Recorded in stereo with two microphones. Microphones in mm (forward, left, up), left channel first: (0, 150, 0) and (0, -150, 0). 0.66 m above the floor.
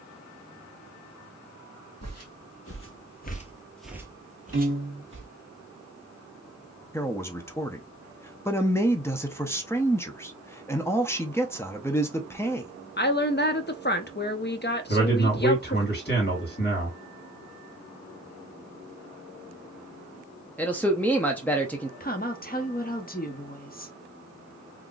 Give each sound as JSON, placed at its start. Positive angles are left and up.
{"t": 2.0, "sound": "footsteps", "side_deg": 60, "distance_m": 1.3}
{"t": 4.5, "sound": "a piano", "side_deg": -45, "distance_m": 0.8}
{"t": 6.9, "sound": "a man speaking", "side_deg": 10, "distance_m": 0.5}
{"t": 13.0, "sound": "a woman speaking", "side_deg": 35, "distance_m": 0.6}
{"t": 14.9, "sound": "a man speaking", "side_deg": 35, "distance_m": 1.7}
{"t": 20.6, "sound": "a man speaking", "side_deg": 5, "distance_m": 0.5}
{"t": 22.0, "sound": "a woman speaking", "side_deg": 30, "distance_m": 0.7}